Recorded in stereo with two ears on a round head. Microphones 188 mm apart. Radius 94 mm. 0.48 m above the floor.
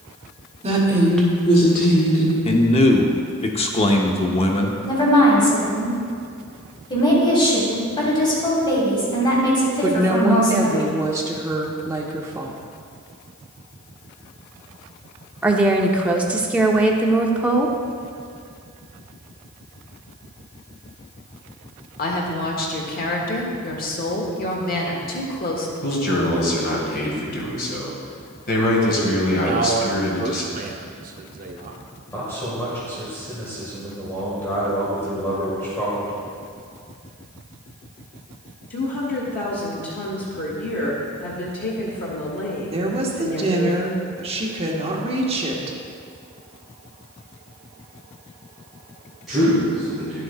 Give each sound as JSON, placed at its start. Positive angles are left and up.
{"t": 0.6, "sound": "a woman speaking", "side_deg": -30, "distance_m": 1.4}
{"t": 2.5, "sound": "a man speaking", "side_deg": 30, "distance_m": 0.8}
{"t": 4.8, "sound": "a woman speaking", "side_deg": 20, "distance_m": 2.5}
{"t": 9.8, "sound": "a woman speaking", "side_deg": -10, "distance_m": 0.7}
{"t": 15.4, "sound": "a woman speaking", "side_deg": -5, "distance_m": 0.7}
{"t": 22.0, "sound": "a woman speaking", "side_deg": 45, "distance_m": 1.3}
{"t": 25.8, "sound": "a man speaking", "side_deg": 45, "distance_m": 2.0}
{"t": 29.5, "sound": "a man speaking", "side_deg": -40, "distance_m": 0.9}
{"t": 32.1, "sound": "a man speaking", "side_deg": 10, "distance_m": 1.9}
{"t": 38.7, "sound": "a woman speaking", "side_deg": 45, "distance_m": 1.2}
{"t": 42.7, "sound": "a woman speaking", "side_deg": -25, "distance_m": 1.1}
{"t": 49.3, "sound": "a man speaking", "side_deg": 0, "distance_m": 3.5}